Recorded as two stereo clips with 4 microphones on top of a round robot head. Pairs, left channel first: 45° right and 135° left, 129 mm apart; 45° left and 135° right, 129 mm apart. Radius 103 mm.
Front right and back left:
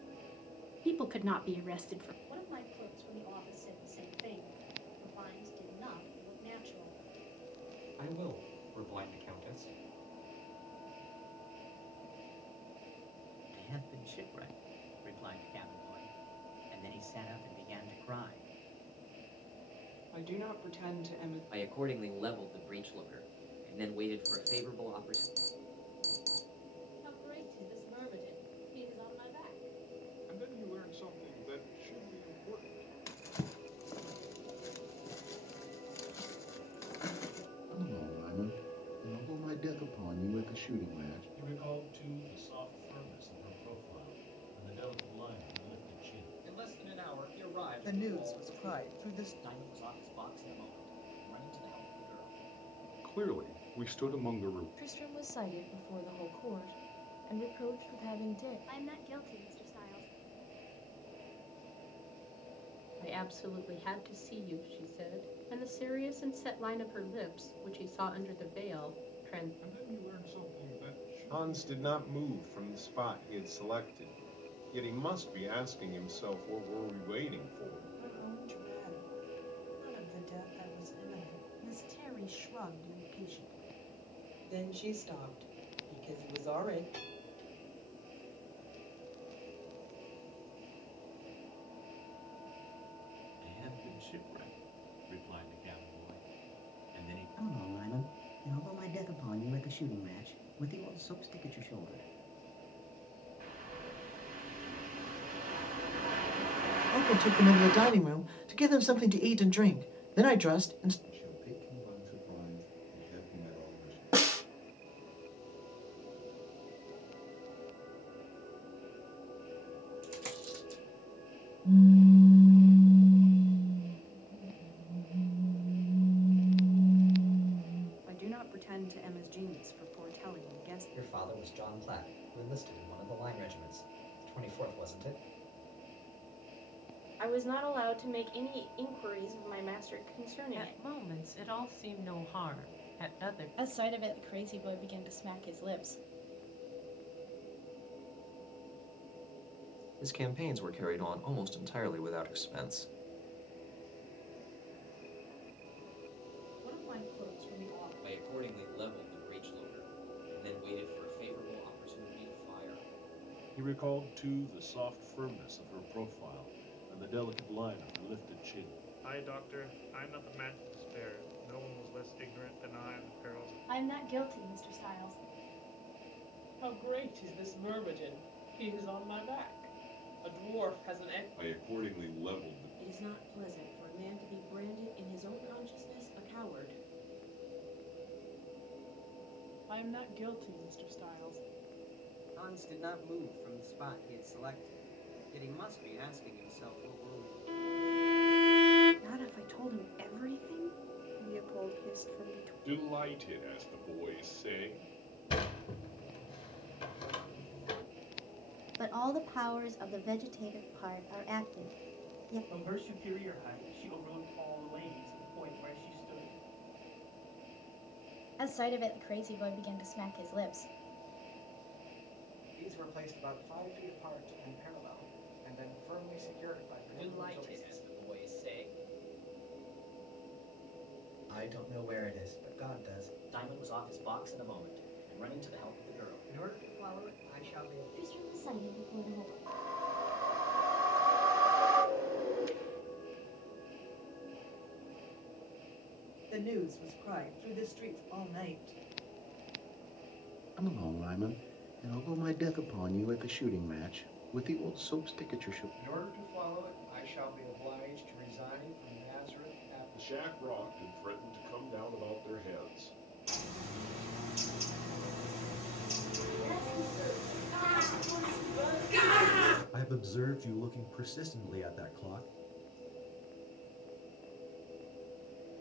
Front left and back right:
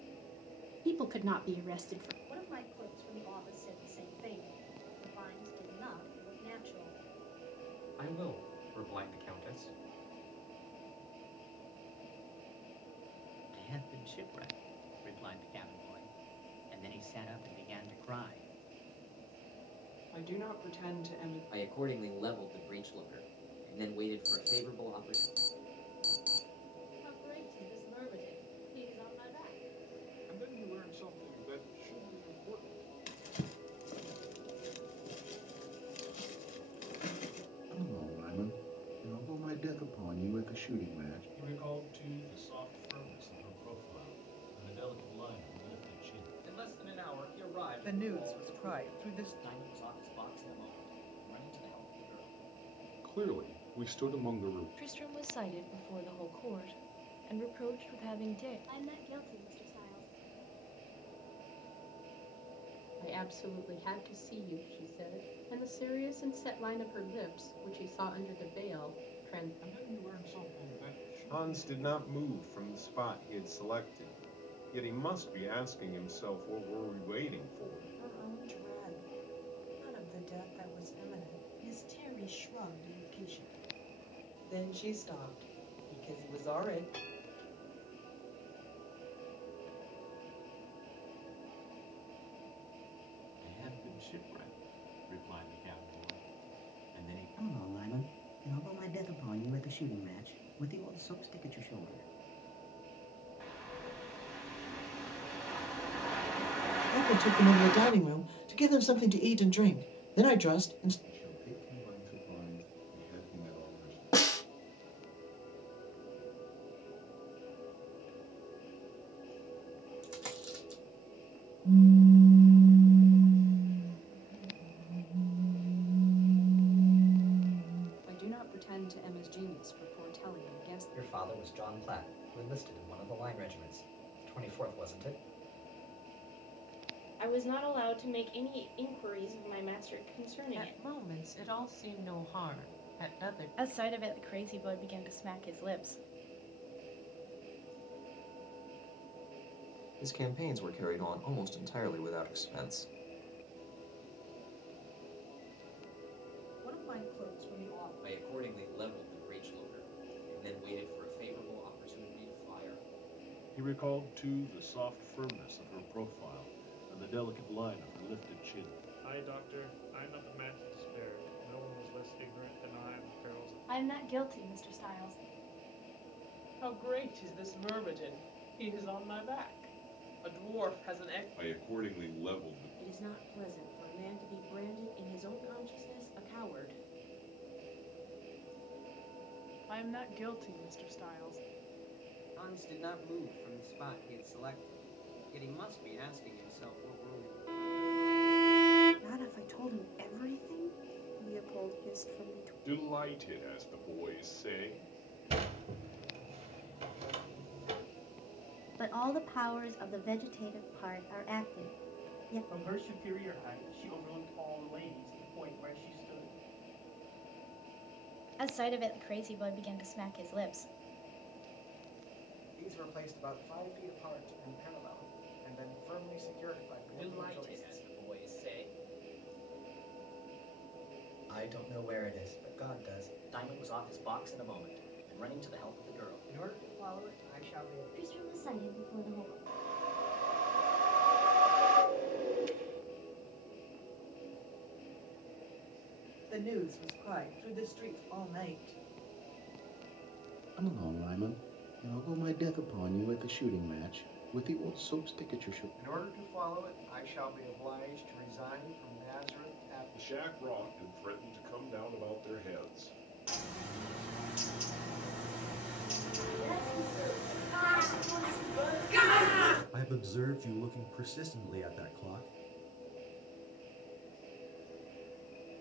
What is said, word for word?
People could not be arrested for. One of my clerks from the office said the same thing. The fines did not look natural. I will, replied the Countess. I have been shipwrecked, replied the cabin boy, and then he sat up and began to cry. I do not pretend to imitate. I accordingly leveled the breech looker, and then waited for a favorable opportunity. How great is this myrmidon? He is on my back. And then he learned something that should be important. Come along, Lyman, and I'll go my deck upon you like a shooting match. He recalled, too, the soft firmness of her profile, and the delicate line of her lifted chin. In less than an hour, he arrived. The news was cried through this. Lyman was off his box in a moment, running to the help of the girl. Clearly, we stood among the roots. Tristram was cited before the whole court, and reproached with having dared. I am not guilty, Mister Styles. I absolutely had to see you, she said, and the serious and set line of her lips, which he saw under the veil, trans- And then you learned something that... Hans did not move from the spot he had selected, yet he must be asking himself, what were we waiting for? Her own dread. None of the death that was imminent. Miss Terry shrugged impatiently. Then she stopped, because it was already... Shipwreck, replied the cabin boy, and then he... Come along, Lyman, and I'll go my death upon you like a shooting match, with the old soap stick at your shoulder. Uncle took them into the dining room to give them something to eat and drink. Then I dressed and... I shall take you unto find you have met all wishes. To Emma's genius for foretelling and guessing. Your father was John Platt, who enlisted in one of the line regiments. The twenty-fourth, wasn't it? I was not allowed to make any inquiries of my master concerning At it. At moments, it all seemed no harm. At others... At sight of it, the crazy boy began to smack his lips. His campaigns were carried on almost entirely without expense. I accordingly leveled the breech loader, and then waited for a favorable opportunity to fire. He recalled, too, the soft firmness of her profile, and the delicate line of her lifted chin. Aye, Doctor, I am not the man to despair. No one was less ignorant than I of the perils of... I am not guilty, Mister Styles. How great is this myrmidon? He is on my back. A dwarf has an ex... I accordingly leveled the... It is not pleasant for a man to be branded in his own consciousness a coward. I am not guilty, Mister Styles. Hans did not move from the spot he had selected, yet he must be asking himself, what were we... Not if I told him everything? Leopold hissed from between... Delighted, as the boys say. But all the powers of the vegetative part are active. Yet from her superior height, she overlooked all the ladies at the point where she stood. At sight of it, the crazy boy began to smack his lips. These were placed about five feet apart and parallel, and then firmly secured by... Delighted, as the boys say. I don't know where it is, but God does. Diamond was off his box in a moment, and running to the help of the girl. In order to follow it, I shall be... Tristram was cited before the whole... The news was cried through the streets all night. Come along, Lyman, and I'll go my death upon you like a shooting match, with the old soap stick at your shoulder. In order to follow it, I shall be obliged to resign from Nazareth after... The shack rocked and threatened to come down about their heads. I have observed you looking persistently at that clock.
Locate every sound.
0.8 s a woman speaking: 150° right, 1.0 m
2.3 s a woman speaking: 150° left, 2 m
8.0 s a man speaking: 130° left, 3 m
13.5 s a man speaking: 115° left, 1.1 m
20.1 s a woman speaking: 105° left, 1.8 m
21.5 s a man speaking: 65° left, 1.0 m
24.2 s an alarm: 165° left, 0.8 m
27.0 s a woman speaking: 105° left, 1.3 m
30.3 s a man speaking: 165° right, 1.4 m
33.1 s a drawer: 20° left, 0.6 m
37.7 s a man speaking: 160° left, 1.6 m
41.4 s a man speaking: 125° left, 3.5 m
46.4 s a man speaking: 150° left, 2 m
47.8 s a woman speaking: 65° right, 0.8 m
49.4 s a man speaking: 85° left, 1.7 m
53.0 s a man speaking: 120° right, 0.9 m
54.8 s a woman speaking: 30° right, 0.7 m
58.7 s a woman speaking: 140° right, 0.9 m
63.0 s a woman speaking: 35° left, 0.9 m
69.6 s a man speaking: 130° left, 3.5 m
71.3 s a man speaking: 100° left, 1.3 m
78.0 s a woman speaking: 145° left, 2.5 m
81.6 s a woman speaking: 50° left, 1.7 m
84.4 s a woman speaking: 110° left, 2.5 m
86.9 s a bell: 120° left, 2.5 m
93.4 s a man speaking: 160° left, 3 m
97.4 s a man speaking: straight ahead, 1.2 m
103.4 s a bird: 130° left, 1.7 m
106.9 s a man speaking: 55° left, 1.1 m
111.0 s a man speaking: 150° left, 2.5 m
114.1 s a snare drum: 85° left, 1.4 m
120.0 s a dropped coin: 140° left, 2.5 m
121.7 s a pop: 170° left, 0.5 m
128.1 s a woman speaking: 70° left, 0.8 m
130.9 s a man speaking: 150° left, 3 m
137.2 s a woman speaking: 70° left, 1.4 m
140.6 s a woman speaking: 15° left, 1.1 m
143.6 s a woman speaking: 150° left, 0.9 m
150.0 s a man speaking: 55° left, 1.0 m
156.6 s a woman speaking: 115° left, 2 m
158.0 s a man speaking: 170° left, 1.9 m
163.6 s a man speaking: 100° left, 1.0 m
169.0 s a man speaking: 125° right, 1.0 m
173.7 s a woman speaking: 130° left, 2.5 m
176.6 s a woman speaking: 135° left, 2 m
181.4 s a man speaking: 125° left, 1.4 m
182.8 s a woman speaking: 125° left, 2.5 m
189.7 s a woman speaking: 135° left, 0.9 m
192.4 s a man speaking: 105° left, 1.3 m
197.5 s a violin: 165° left, 1.5 m
199.0 s a woman speaking: 80° left, 0.7 m
202.7 s a man speaking: 105° left, 1.5 m
205.3 s a sliding door: 95° right, 0.9 m
208.8 s a woman speaking: 105° left, 0.9 m
212.5 s a man speaking: 155° left, 3.5 m
218.4 s a woman speaking: 45° right, 0.8 m
222.6 s a man speaking: 115° left, 2.5 m
227.0 s a man speaking: 160° left, 2.5 m
231.3 s a man speaking: 135° left, 3.5 m
233.3 s a man speaking: 125° left, 2.5 m
236.3 s a man speaking: 150° left, 3 m
237.9 s a woman speaking: 145° left, 1.4 m
239.5 s a whoosh: 160° right, 1.1 m
246.3 s a woman speaking: 150° left, 2.5 m
250.6 s a man speaking: 145° right, 0.9 m
255.8 s a man speaking: 155° left, 3 m
259.9 s a man speaking: 175° left, 1.6 m
263.3 s a bird: 145° left, 2 m
269.7 s a man speaking: 90° right, 1.4 m